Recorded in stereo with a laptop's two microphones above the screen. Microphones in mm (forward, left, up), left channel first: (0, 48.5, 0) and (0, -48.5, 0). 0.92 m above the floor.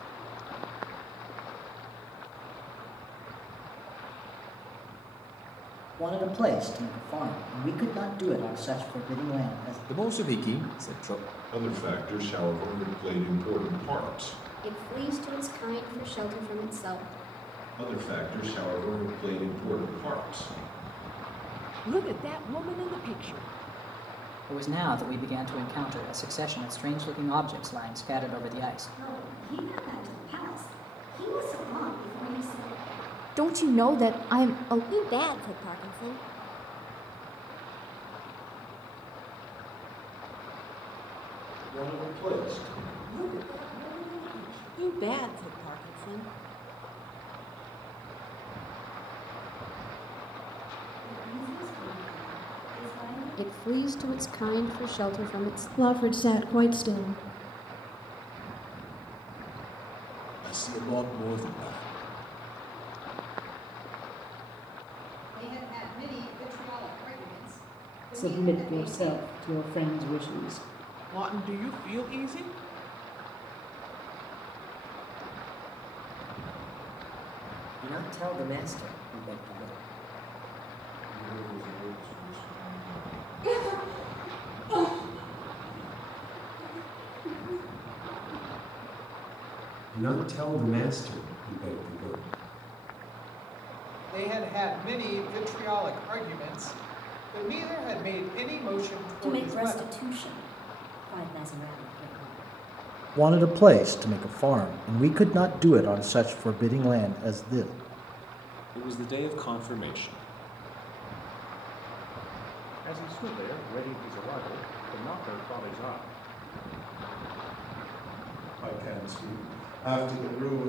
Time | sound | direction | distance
6.0 | a man speaking | 5° right (ahead or behind) | 1.2 m
9.9 | a man speaking | 30° left (ahead or behind) | 1.0 m
11.5 | a man speaking | 70° right (ahead or behind) | 3 m
14.6 | a woman speaking | 80° right | 2.5 m
17.8 | a man speaking | 60° right (ahead or behind) | 6.5 m
21.9 | a woman speaking | 10° right (ahead or behind) | 0.7 m
24.5 | a man speaking | 40° right (ahead or behind) | 1.4 m
29.0 | a woman speaking | 65° right (ahead or behind) | 7 m
33.4 | a woman speaking | 35° right (ahead or behind) | 0.5 m
34.9 | a woman speaking | 55° left (ahead or behind) | 0.5 m
41.7 | a man speaking | 60° right (ahead or behind) | 6.5 m
43.1 | a woman speaking | 50° right (ahead or behind) | 6 m
44.8 | a woman speaking | 60° left (ahead or behind) | 0.9 m
51.0 | a woman speaking | 5° right (ahead or behind) | 5 m
53.4 | a woman speaking | 45° left (ahead or behind) | 0.6 m
55.8 | a woman speaking | 55° left (ahead or behind) | 1.0 m
60.4 | a man speaking | 60° left (ahead or behind) | 1.4 m
65.3 | a woman speaking | 70° right (ahead or behind) | 2.5 m
68.1 | a woman speaking | 80° left | 1.1 m
71.1 | a woman speaking | 10° right (ahead or behind) | 1.1 m
77.8 | a man speaking | 35° right (ahead or behind) | 1.7 m
81.1 | a man speaking | 50° right (ahead or behind) | 5.5 m
83.4 | a gasp | 75° right (ahead or behind) | 8 m
89.9 | a man speaking | 5° right (ahead or behind) | 5 m
94.1 | a woman speaking | 40° right (ahead or behind) | 2.5 m
99.2 | a woman speaking | 75° right (ahead or behind) | 2 m
103.2 | a man speaking | 30° right (ahead or behind) | 0.6 m
108.8 | a man speaking | 65° left (ahead or behind) | 1.2 m
112.8 | a man speaking | 55° left (ahead or behind) | 0.9 m
118.6 | a woman speaking | 25° right (ahead or behind) | 4.5 m